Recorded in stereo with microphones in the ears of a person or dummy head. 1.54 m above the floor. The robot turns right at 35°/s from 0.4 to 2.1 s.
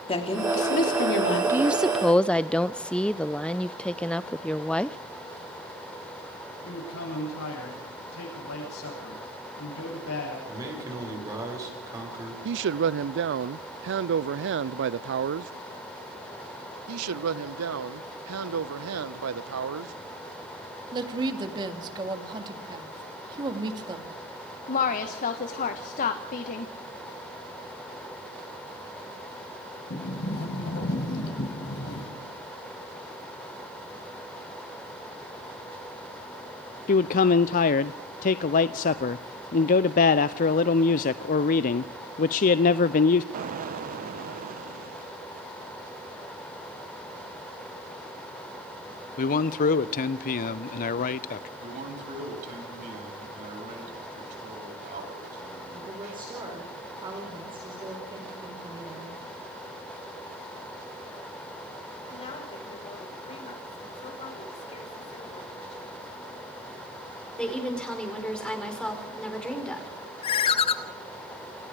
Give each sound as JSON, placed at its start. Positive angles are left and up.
{"t": 0.1, "sound": "a woman speaking", "azimuth_deg": 35, "distance_m": 4.0}
{"t": 1.5, "sound": "a woman speaking", "side_deg": -10, "distance_m": 0.6}
{"t": 6.6, "sound": "a man speaking", "side_deg": 85, "distance_m": 8.5}
{"t": 10.5, "sound": "a man speaking", "side_deg": -15, "distance_m": 6.5}
{"t": 12.4, "sound": "a man speaking", "side_deg": -60, "distance_m": 0.5}
{"t": 16.9, "sound": "a man speaking", "side_deg": -85, "distance_m": 1.4}
{"t": 20.9, "sound": "a woman speaking", "side_deg": -20, "distance_m": 3.0}
{"t": 24.7, "sound": "a woman speaking", "side_deg": 50, "distance_m": 1.5}
{"t": 29.9, "sound": "a sliding door", "side_deg": 65, "distance_m": 6.0}
{"t": 36.9, "sound": "a man speaking", "side_deg": 45, "distance_m": 0.7}
{"t": 43.3, "sound": "an explosion", "side_deg": -50, "distance_m": 1.0}
{"t": 49.2, "sound": "a man speaking", "side_deg": 50, "distance_m": 0.8}
{"t": 51.6, "sound": "a man speaking", "side_deg": -40, "distance_m": 9.5}
{"t": 55.7, "sound": "a woman speaking", "side_deg": -25, "distance_m": 4.5}
{"t": 62.1, "sound": "a woman speaking", "side_deg": 30, "distance_m": 5.5}
{"t": 67.4, "sound": "a woman speaking", "side_deg": 10, "distance_m": 5.5}
{"t": 70.2, "sound": "a ringtone", "side_deg": 40, "distance_m": 1.0}